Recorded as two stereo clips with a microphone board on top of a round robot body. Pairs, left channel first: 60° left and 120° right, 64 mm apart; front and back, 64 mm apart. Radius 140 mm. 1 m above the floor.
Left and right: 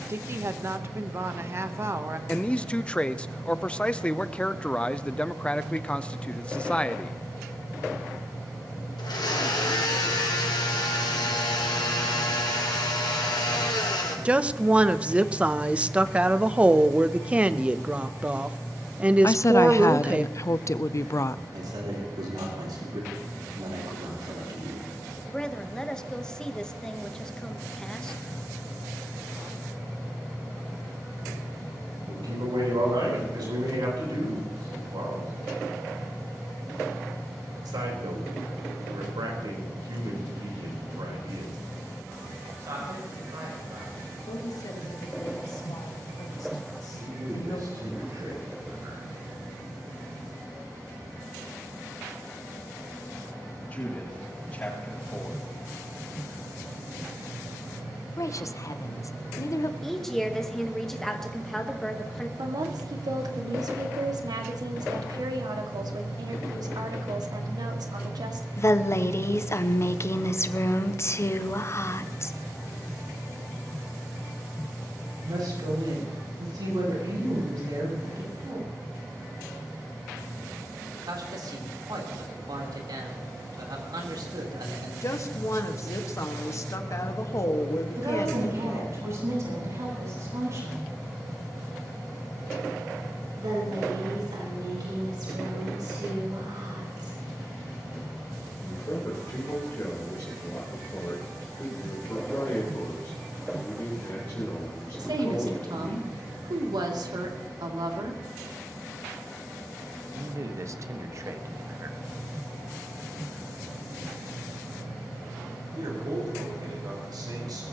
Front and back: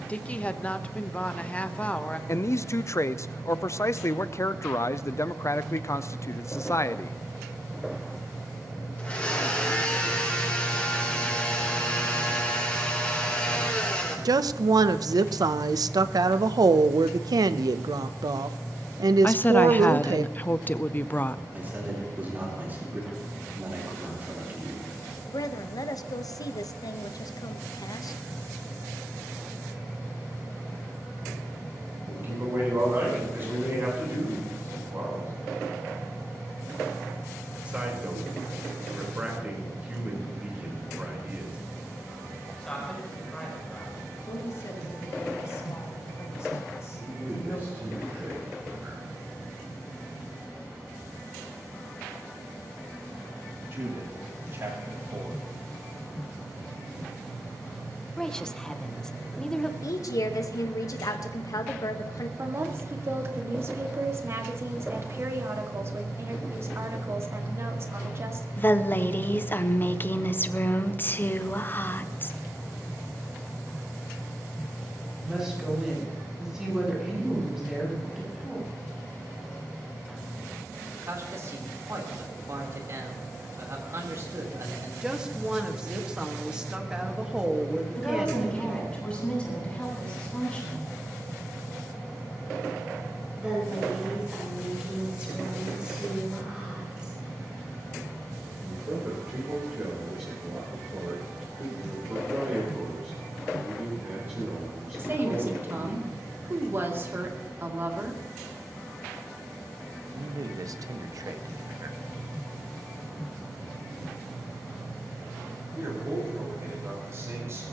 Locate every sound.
0.1 s a woman speaking: 70° right, 1.0 m
2.3 s a man speaking: 5° right, 0.7 m
9.0 s a blender: 70° left, 2 m
14.2 s a woman speaking: 170° left, 0.7 m
19.2 s a woman speaking: 50° left, 0.6 m
21.5 s a man speaking: 120° right, 4 m
25.3 s a woman speaking: 15° right, 1.0 m
32.1 s a man speaking: 125° right, 9 m
37.6 s a man speaking: 110° right, 4 m
42.5 s a man speaking: 80° right, 7.5 m
44.3 s a woman speaking: 40° left, 3.5 m
47.0 s a man speaking: 125° right, 8.5 m
53.7 s a man speaking: 135° left, 8.5 m
58.2 s a woman speaking: 75° left, 1.2 m
59.8 s a woman speaking: 20° right, 1.3 m
62.4 s a woman speaking: 135° right, 2 m
68.6 s a woman speaking: 40° left, 0.9 m
75.2 s a woman speaking: 100° right, 7 m
80.9 s a man speaking: 135° right, 3.5 m
85.0 s a woman speaking: 100° left, 1.7 m
88.0 s a woman speaking: 75° right, 8.5 m
93.4 s a woman speaking: 105° right, 4.5 m
98.6 s a man speaking: 125° left, 4 m
105.0 s a woman speaking: 125° right, 2.5 m
110.2 s a man speaking: 160° right, 1.5 m
115.7 s a man speaking: 135° right, 4.5 m